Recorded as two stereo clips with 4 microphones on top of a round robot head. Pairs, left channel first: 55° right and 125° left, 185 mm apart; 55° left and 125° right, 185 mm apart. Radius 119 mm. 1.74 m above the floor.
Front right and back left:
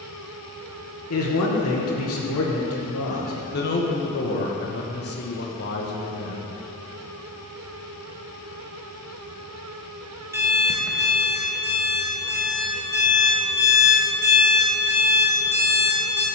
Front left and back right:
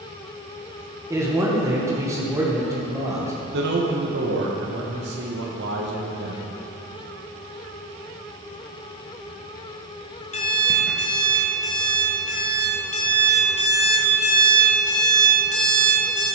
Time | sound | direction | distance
1.1 | a man speaking | 50° right | 1.8 m
3.5 | a man speaking | 90° right | 1.4 m
10.3 | an alarm clock | 60° left | 1.0 m